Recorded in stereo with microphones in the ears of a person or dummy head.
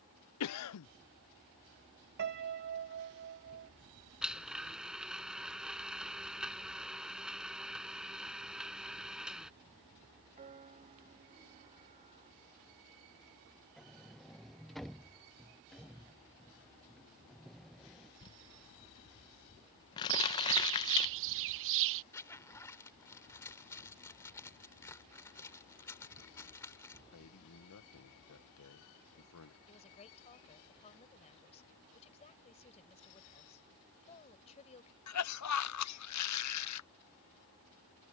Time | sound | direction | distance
0.4 | a cough | 85° left | ?
2.2 | a piano | 60° right (ahead or behind) | ?
4.2 | a blender | 5° right (ahead or behind) | ?
10.4 | a piano | 35° right (ahead or behind) | ?
13.8 | a sliding door | 5° left (ahead or behind) | ?
18.2 | crumpling | 20° left (ahead or behind) | ?
20.1 | a bird | 65° right (ahead or behind) | ?
22.1 | a zipper | 10° left (ahead or behind) | ?
27.1 | a man speaking | 75° left (ahead or behind) | ?
29.7 | a woman speaking | 35° left (ahead or behind) | ?
35.1 | a cough | 85° left | ?